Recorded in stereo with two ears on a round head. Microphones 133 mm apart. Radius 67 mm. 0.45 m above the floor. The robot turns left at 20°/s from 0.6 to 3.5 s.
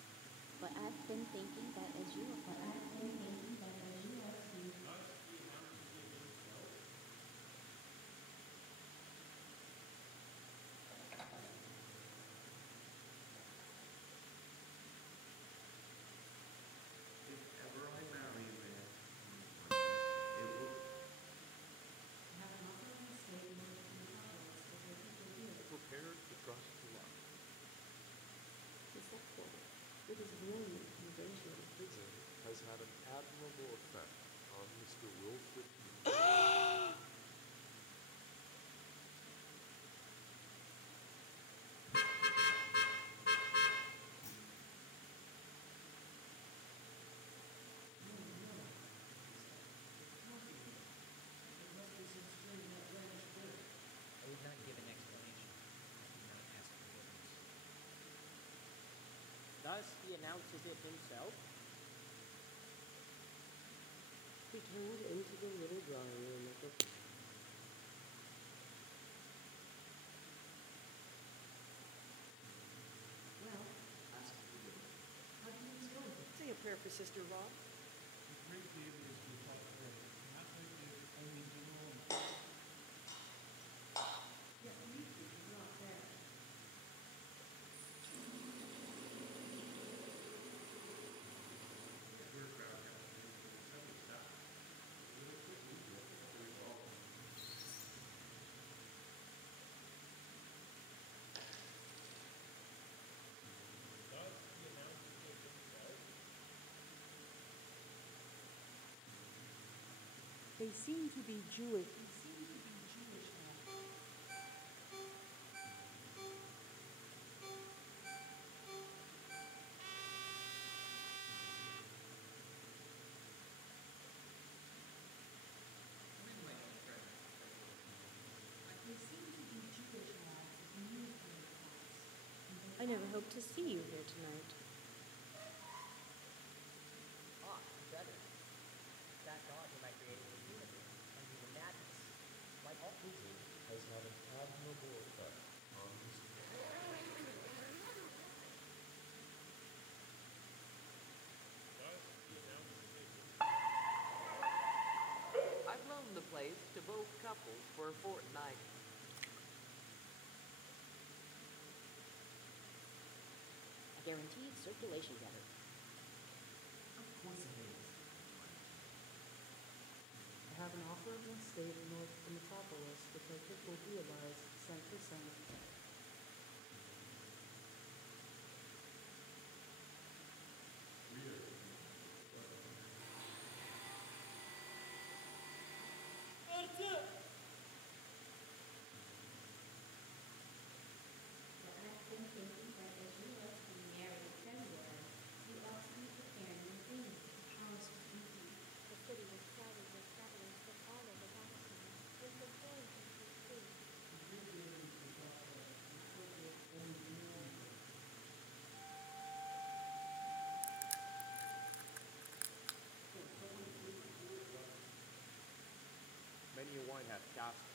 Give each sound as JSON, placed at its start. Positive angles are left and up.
{"t": 0.6, "sound": "a woman speaking", "side_deg": -25, "distance_m": 0.8}
{"t": 2.5, "sound": "a woman speaking", "side_deg": 15, "distance_m": 4.0}
{"t": 4.8, "sound": "a man speaking", "side_deg": -30, "distance_m": 4.5}
{"t": 10.8, "sound": "a sliding door", "side_deg": 0, "distance_m": 2.0}
{"t": 17.3, "sound": "a man speaking", "side_deg": -80, "distance_m": 5.5}
{"t": 19.7, "sound": "a guitar", "side_deg": -5, "distance_m": 1.8}
{"t": 22.3, "sound": "a woman speaking", "side_deg": -50, "distance_m": 6.0}
{"t": 25.7, "sound": "a man speaking", "side_deg": -10, "distance_m": 1.5}
{"t": 28.9, "sound": "a woman speaking", "side_deg": 40, "distance_m": 1.6}
{"t": 31.8, "sound": "a man speaking", "side_deg": 25, "distance_m": 1.3}
{"t": 36.0, "sound": "a gasp", "side_deg": 45, "distance_m": 0.6}
{"t": 41.9, "sound": "a car horn", "side_deg": 75, "distance_m": 3.0}
{"t": 44.2, "sound": "a clunk", "side_deg": 20, "distance_m": 3.5}
{"t": 48.0, "sound": "a man speaking", "side_deg": -70, "distance_m": 8.0}
{"t": 54.2, "sound": "a man speaking", "side_deg": 60, "distance_m": 2.0}
{"t": 59.6, "sound": "a man speaking", "side_deg": 20, "distance_m": 1.0}
{"t": 64.5, "sound": "a woman speaking", "side_deg": 35, "distance_m": 1.0}
{"t": 66.8, "sound": "breaking glass", "side_deg": -30, "distance_m": 0.8}
{"t": 73.4, "sound": "a man speaking", "side_deg": -30, "distance_m": 6.5}
{"t": 76.4, "sound": "a man speaking", "side_deg": -45, "distance_m": 1.1}
{"t": 78.3, "sound": "a man speaking", "side_deg": -60, "distance_m": 4.0}
{"t": 82.1, "sound": "hammering", "side_deg": 20, "distance_m": 6.5}
{"t": 84.6, "sound": "a woman speaking", "side_deg": 15, "distance_m": 6.5}
{"t": 87.7, "sound": "a running tap", "side_deg": -35, "distance_m": 2.0}
{"t": 92.1, "sound": "a man speaking", "side_deg": -65, "distance_m": 7.0}
{"t": 97.2, "sound": "a squeak", "side_deg": 65, "distance_m": 3.0}
{"t": 101.3, "sound": "a dropped coin", "side_deg": -80, "distance_m": 7.0}
{"t": 104.1, "sound": "a man speaking", "side_deg": 45, "distance_m": 2.5}
{"t": 110.6, "sound": "a woman speaking", "side_deg": 15, "distance_m": 0.7}
{"t": 112.0, "sound": "a woman speaking", "side_deg": -65, "distance_m": 3.0}
{"t": 113.7, "sound": "a ringtone", "side_deg": -5, "distance_m": 6.0}
{"t": 119.8, "sound": "a trumpet", "side_deg": -50, "distance_m": 1.3}
{"t": 126.2, "sound": "a man speaking", "side_deg": -80, "distance_m": 8.5}
{"t": 128.8, "sound": "a woman speaking", "side_deg": -55, "distance_m": 4.0}
{"t": 132.8, "sound": "a woman speaking", "side_deg": -30, "distance_m": 0.8}
{"t": 135.3, "sound": "a squeak", "side_deg": -15, "distance_m": 2.5}
{"t": 137.4, "sound": "a man speaking", "side_deg": -20, "distance_m": 2.5}
{"t": 143.0, "sound": "a man speaking", "side_deg": 35, "distance_m": 2.5}
{"t": 146.3, "sound": "a zipper", "side_deg": -65, "distance_m": 0.6}
{"t": 151.8, "sound": "a man speaking", "side_deg": -55, "distance_m": 2.0}
{"t": 153.4, "sound": "a fire alarm", "side_deg": -15, "distance_m": 4.5}
{"t": 155.7, "sound": "a woman speaking", "side_deg": 10, "distance_m": 1.4}
{"t": 159.1, "sound": "a splash", "side_deg": -15, "distance_m": 0.9}
{"t": 164.0, "sound": "a woman speaking", "side_deg": 30, "distance_m": 1.0}
{"t": 167.0, "sound": "a man speaking", "side_deg": -15, "distance_m": 5.5}
{"t": 170.5, "sound": "a woman speaking", "side_deg": 25, "distance_m": 1.6}
{"t": 175.5, "sound": "a door slam", "side_deg": -35, "distance_m": 6.5}
{"t": 181.1, "sound": "a man speaking", "side_deg": 70, "distance_m": 6.5}
{"t": 183.0, "sound": "a blender", "side_deg": -15, "distance_m": 9.0}
{"t": 186.5, "sound": "a scream", "side_deg": 35, "distance_m": 2.0}
{"t": 191.6, "sound": "a woman speaking", "side_deg": -55, "distance_m": 8.5}
{"t": 197.2, "sound": "a woman speaking", "side_deg": 55, "distance_m": 4.5}
{"t": 198.9, "sound": "a woman speaking", "side_deg": -20, "distance_m": 1.6}
{"t": 204.1, "sound": "a man speaking", "side_deg": -55, "distance_m": 8.0}
{"t": 208.7, "sound": "a flute", "side_deg": -25, "distance_m": 9.0}
{"t": 210.6, "sound": "crushing", "side_deg": -15, "distance_m": 1.0}
{"t": 213.1, "sound": "a microwave", "side_deg": -15, "distance_m": 4.0}
{"t": 216.5, "sound": "a man speaking", "side_deg": 15, "distance_m": 0.8}